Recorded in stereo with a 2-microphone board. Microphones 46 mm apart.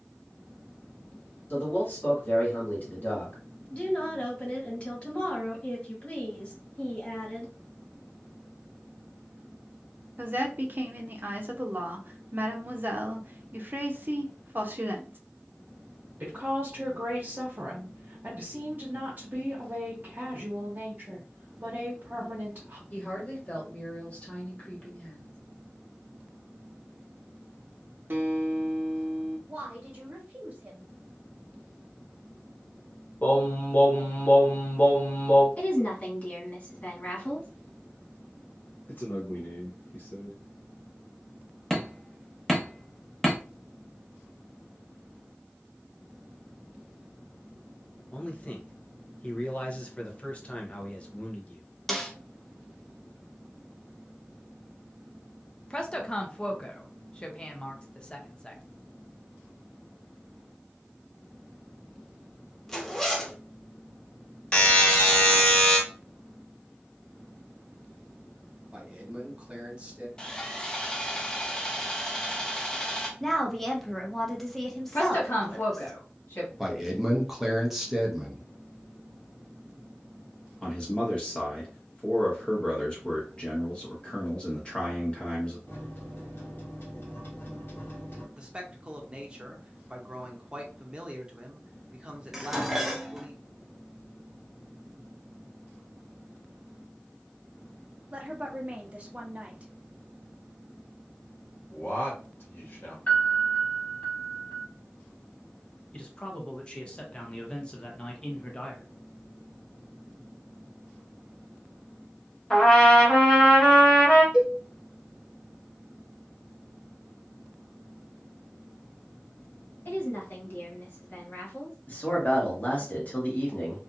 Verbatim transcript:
So the wolf spoke very humbly to the dog. "Do not open it until tomorrow, if you please," he added. Cosette became, in the eyes of the law, Mademoiselle Euphrasie Fauchelevent. It caused her great suffering, and seemed not to be of a casual nature, but a permanent... He hardly felt Muriel's tiny creeping hands. Why did you refuse him? Bum, bum, bum, bum, bum. It is nothing, dear Missus Van Raffles. It's an ugly name, he said. Only think, he realizes for the first time how he has wounded you. Presto con fuoco, Chopin marks the second segment. By Edmund Clarence Stedman. Now the Emperor wanted to see it himself. Presto con fuoco. By Edmund Clarence Stedman. On his mother's side, four of her brothers were generals or colonels in the trying times. The spectacle of nature, by growing quite familiar to him, becomes at last equally... Let her but remain this one night. What, ye shall? It is probable that she has set down the events of that night in her diary. It is nothing, dear Missus Van Raffles. The sore battle lasted till the evening,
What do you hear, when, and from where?
1.5 s a man speaking: 50° left (ahead or behind), 1.7 m
3.7 s a woman speaking: 30° left (ahead or behind), 1.6 m
10.2 s a woman speaking: 50° right (ahead or behind), 0.6 m
16.2 s a woman speaking: 50° right (ahead or behind), 0.9 m
22.9 s a woman speaking: 30° left (ahead or behind), 1.3 m
28.1 s a guitar: 50° right (ahead or behind), 0.7 m
29.5 s a woman speaking: 30° right (ahead or behind), 1.2 m
33.2 s singing: 45° left (ahead or behind), 0.7 m
35.6 s a woman speaking: 30° left (ahead or behind), 1.7 m
38.9 s a man speaking: 50° left (ahead or behind), 0.7 m
41.7 s hammering: 10° left (ahead or behind), 0.8 m
48.1 s a man speaking: 30° left (ahead or behind), 0.6 m
51.9 s a snare drum: 5° left (ahead or behind), 0.5 m
55.7 s a woman speaking: 25° left (ahead or behind), 0.6 m
62.7 s a zipper: 10° left (ahead or behind), 0.6 m
64.5 s a buzzer: 30° left (ahead or behind), 1.1 m
68.7 s a man speaking: 20° right (ahead or behind), 1.3 m
70.2 s sawing: 20° left (ahead or behind), 0.6 m
73.2 s a woman speaking: 5° left (ahead or behind), 0.6 m
74.9 s a woman speaking: 60° left (ahead or behind), 1.5 m
76.6 s a man speaking: 5° right (ahead or behind), 0.7 m
80.6 s a man speaking: 25° left (ahead or behind), 1.0 m
85.7 s a microwave: 55° left (ahead or behind), 1.3 m
88.4 s a man speaking: 20° right (ahead or behind), 0.8 m
92.3 s dishes clattering: 5° right (ahead or behind), 0.6 m
98.1 s a woman speaking: 30° right (ahead or behind), 0.7 m
101.7 s a man speaking: 55° left (ahead or behind), 1.3 m
103.1 s a piano: 35° left (ahead or behind), 1.4 m
105.9 s a man speaking: 25° left (ahead or behind), 0.8 m
112.5 s a trumpet: 15° left (ahead or behind), 1.0 m
114.3 s a cowbell: 20° right (ahead or behind), 1.4 m
119.8 s a woman speaking: 55° left (ahead or behind), 1.4 m
121.9 s a man speaking: 40° left (ahead or behind), 1.2 m